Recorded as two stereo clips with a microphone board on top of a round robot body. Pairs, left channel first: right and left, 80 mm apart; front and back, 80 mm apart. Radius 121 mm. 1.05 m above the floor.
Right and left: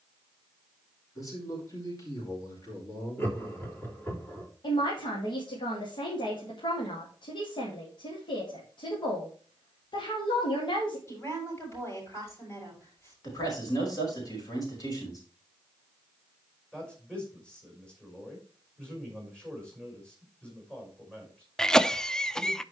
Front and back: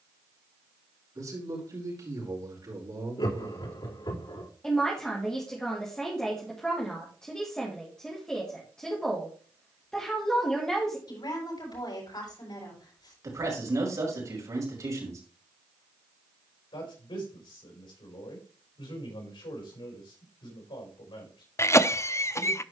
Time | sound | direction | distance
1.1 | a man speaking | 135° right | 5 m
3.2 | laughter | 25° right | 3 m
4.6 | a man speaking | 80° right | 2.5 m
11.1 | a woman speaking | 30° right | 7 m
13.2 | a man speaking | 130° right | 5 m
16.7 | a man speaking | 10° right | 5 m
21.6 | a cough | 10° right | 0.7 m